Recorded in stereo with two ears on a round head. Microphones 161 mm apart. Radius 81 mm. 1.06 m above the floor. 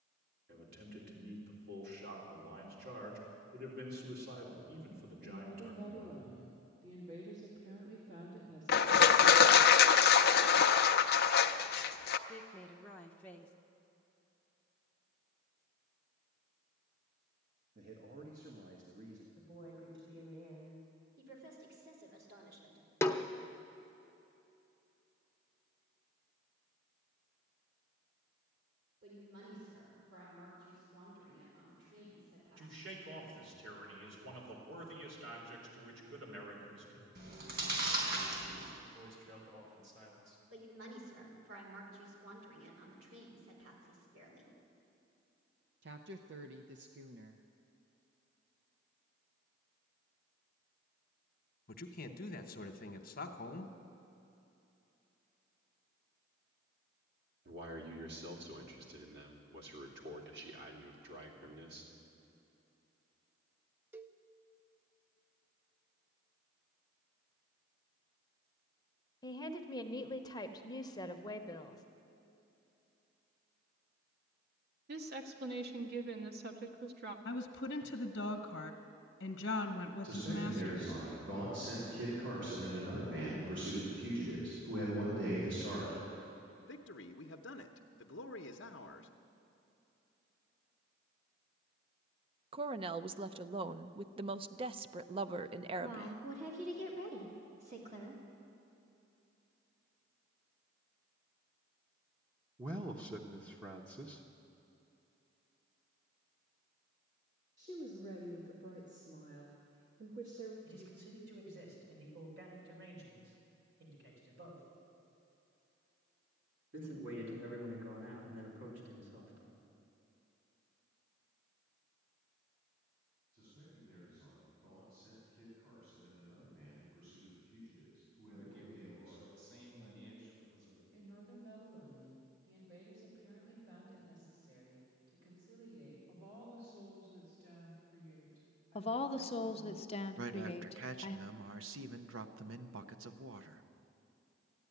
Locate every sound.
0.5 s a man speaking: 55° right (ahead or behind), 3.5 m
5.2 s a woman speaking: 40° right (ahead or behind), 1.9 m
8.7 s crushing: 60° left (ahead or behind), 0.6 m
12.3 s a woman speaking: 10° left (ahead or behind), 0.8 m
17.8 s a man speaking: 45° right (ahead or behind), 1.5 m
19.4 s a woman speaking: 25° right (ahead or behind), 3 m
21.2 s a woman speaking: 65° right (ahead or behind), 4 m
23.0 s a snare drum: 15° left (ahead or behind), 0.7 m
29.0 s a woman speaking: 60° right (ahead or behind), 4 m
32.6 s a man speaking: 75° right (ahead or behind), 4 m
37.1 s chewing: 60° right (ahead or behind), 3.5 m
38.8 s a man speaking: 40° right (ahead or behind), 4.5 m
40.5 s a woman speaking: 80° right, 4 m
45.8 s a woman speaking: 65° right (ahead or behind), 0.7 m
51.7 s a man speaking: 55° left (ahead or behind), 1.1 m
57.5 s a man speaking: 65° right (ahead or behind), 2.5 m
63.9 s a cowbell: 10° right (ahead or behind), 0.6 m
69.2 s a woman speaking: 20° left (ahead or behind), 0.9 m
74.9 s a woman speaking: 60° right (ahead or behind), 1.5 m
77.2 s a woman speaking: 65° left (ahead or behind), 1.2 m
80.0 s a man speaking: 65° right (ahead or behind), 4 m
86.7 s a man speaking: 70° left (ahead or behind), 0.8 m
92.5 s a woman speaking: 30° right (ahead or behind), 0.5 m
95.8 s a woman speaking: 40° right (ahead or behind), 2 m
102.6 s a man speaking: 25° right (ahead or behind), 0.9 m
107.6 s a woman speaking: 40° right (ahead or behind), 1.9 m
110.6 s a man speaking: 60° right (ahead or behind), 5 m
116.7 s a man speaking: 75° right (ahead or behind), 3.5 m
123.3 s a man speaking: 55° right (ahead or behind), 5.5 m
128.3 s a man speaking: 70° right (ahead or behind), 5 m
130.9 s a woman speaking: 65° right (ahead or behind), 4 m
136.1 s a woman speaking: 50° right (ahead or behind), 3.5 m
138.8 s a woman speaking: 35° left (ahead or behind), 0.7 m
140.2 s a man speaking: 75° right (ahead or behind), 0.8 m